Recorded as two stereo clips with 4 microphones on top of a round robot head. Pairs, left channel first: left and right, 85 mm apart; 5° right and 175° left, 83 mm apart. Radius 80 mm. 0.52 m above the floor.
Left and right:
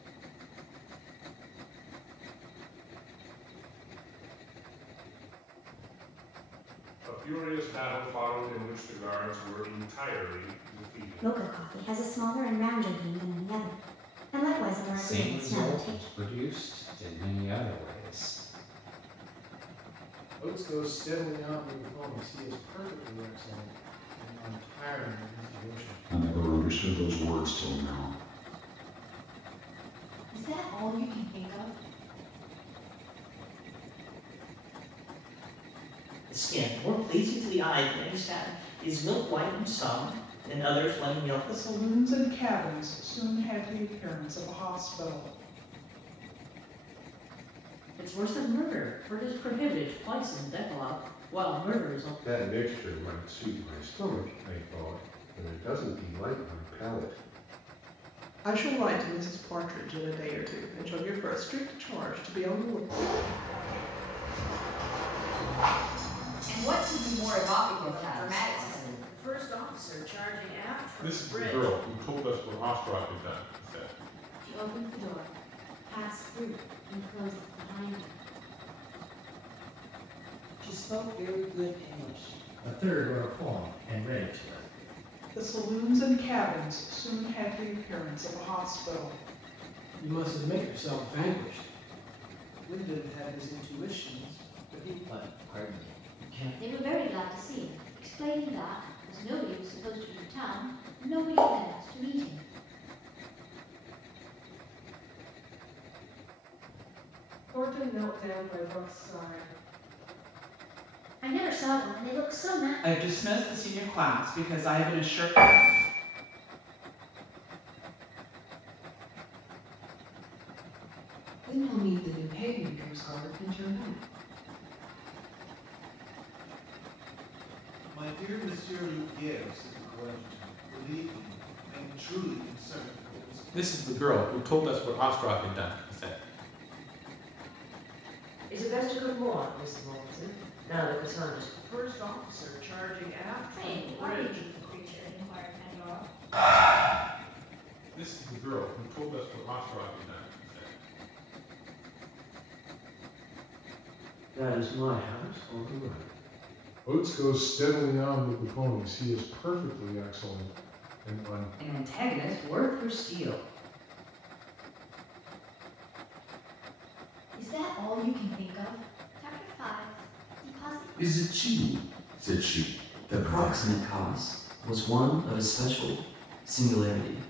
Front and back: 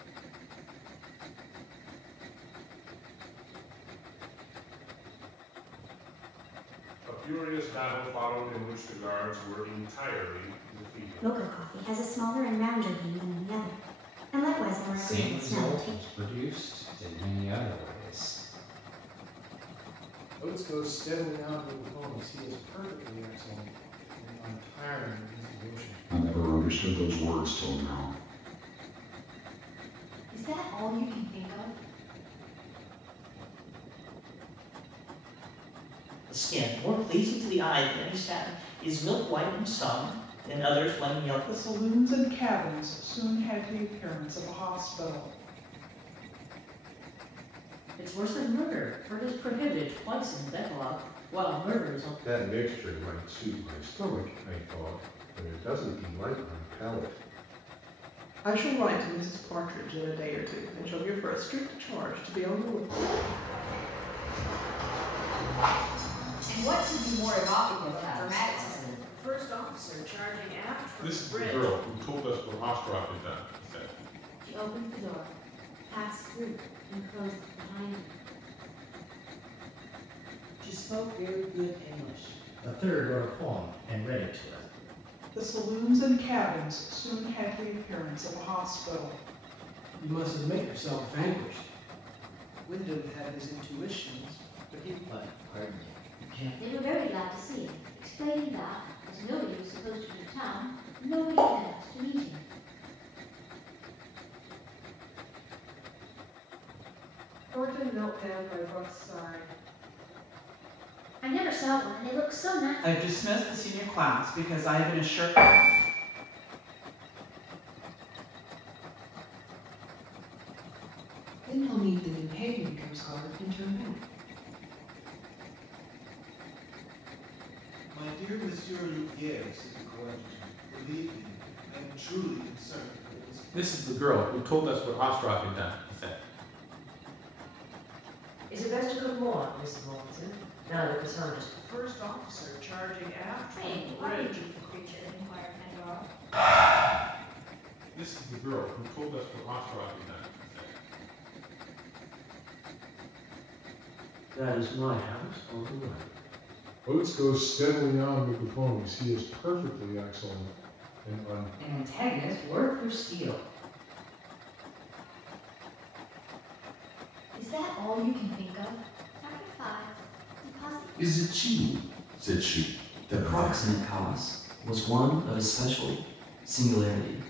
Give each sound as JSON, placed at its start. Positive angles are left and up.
{"t": 7.1, "sound": "a man speaking", "azimuth_deg": -30, "distance_m": 1.4}
{"t": 11.2, "sound": "a woman speaking", "azimuth_deg": 90, "distance_m": 1.9}
{"t": 14.9, "sound": "a man speaking", "azimuth_deg": 145, "distance_m": 0.9}
{"t": 20.4, "sound": "a man speaking", "azimuth_deg": 20, "distance_m": 0.9}
{"t": 26.1, "sound": "a man speaking", "azimuth_deg": 105, "distance_m": 1.8}
{"t": 30.3, "sound": "a woman speaking", "azimuth_deg": 110, "distance_m": 1.3}
{"t": 36.3, "sound": "a man speaking", "azimuth_deg": 65, "distance_m": 1.0}
{"t": 41.5, "sound": "a woman speaking", "azimuth_deg": 50, "distance_m": 0.9}
{"t": 48.0, "sound": "a woman speaking", "azimuth_deg": 135, "distance_m": 1.1}
{"t": 52.2, "sound": "a man speaking", "azimuth_deg": 125, "distance_m": 1.7}
{"t": 58.4, "sound": "a woman speaking", "azimuth_deg": 15, "distance_m": 0.7}
{"t": 62.9, "sound": "a zipper", "azimuth_deg": -40, "distance_m": 1.0}
{"t": 66.5, "sound": "a woman speaking", "azimuth_deg": -20, "distance_m": 0.9}
{"t": 67.8, "sound": "a man speaking", "azimuth_deg": -115, "distance_m": 1.3}
{"t": 69.1, "sound": "a woman speaking", "azimuth_deg": 90, "distance_m": 1.8}
{"t": 71.0, "sound": "a man speaking", "azimuth_deg": -95, "distance_m": 0.7}
{"t": 74.4, "sound": "a woman speaking", "azimuth_deg": 125, "distance_m": 1.6}
{"t": 80.6, "sound": "a woman speaking", "azimuth_deg": 155, "distance_m": 1.3}
{"t": 82.6, "sound": "a man speaking", "azimuth_deg": -75, "distance_m": 1.6}
{"t": 85.3, "sound": "a woman speaking", "azimuth_deg": 145, "distance_m": 1.2}
{"t": 90.0, "sound": "a man speaking", "azimuth_deg": 130, "distance_m": 1.0}
{"t": 92.7, "sound": "a man speaking", "azimuth_deg": 70, "distance_m": 0.7}
{"t": 95.1, "sound": "a man speaking", "azimuth_deg": -60, "distance_m": 1.5}
{"t": 96.6, "sound": "a woman speaking", "azimuth_deg": 0, "distance_m": 0.7}
{"t": 101.4, "sound": "a pop", "azimuth_deg": -160, "distance_m": 0.6}
{"t": 107.5, "sound": "a woman speaking", "azimuth_deg": 100, "distance_m": 1.8}
{"t": 111.2, "sound": "a woman speaking", "azimuth_deg": -65, "distance_m": 0.7}
{"t": 112.8, "sound": "a woman speaking", "azimuth_deg": -150, "distance_m": 1.4}
{"t": 115.4, "sound": "a piano", "azimuth_deg": -115, "distance_m": 0.6}
{"t": 121.5, "sound": "a woman speaking", "azimuth_deg": 80, "distance_m": 1.2}
{"t": 127.9, "sound": "a man speaking", "azimuth_deg": -25, "distance_m": 1.0}
{"t": 133.5, "sound": "a man speaking", "azimuth_deg": 170, "distance_m": 0.6}
{"t": 138.5, "sound": "a woman speaking", "azimuth_deg": -145, "distance_m": 1.2}
{"t": 141.6, "sound": "a woman speaking", "azimuth_deg": -80, "distance_m": 0.6}
{"t": 143.6, "sound": "a woman speaking", "azimuth_deg": -30, "distance_m": 1.0}
{"t": 146.3, "sound": "breathing", "azimuth_deg": -105, "distance_m": 1.9}
{"t": 147.9, "sound": "a man speaking", "azimuth_deg": 140, "distance_m": 2.0}
{"t": 154.3, "sound": "a woman speaking", "azimuth_deg": -75, "distance_m": 0.8}
{"t": 156.9, "sound": "a man speaking", "azimuth_deg": 130, "distance_m": 1.9}
{"t": 161.6, "sound": "a man speaking", "azimuth_deg": 175, "distance_m": 1.3}
{"t": 167.4, "sound": "a woman speaking", "azimuth_deg": 110, "distance_m": 1.7}
{"t": 169.2, "sound": "a woman speaking", "azimuth_deg": 5, "distance_m": 0.8}
{"t": 171.0, "sound": "a man speaking", "azimuth_deg": -115, "distance_m": 1.4}
{"t": 173.1, "sound": "a man speaking", "azimuth_deg": 95, "distance_m": 1.7}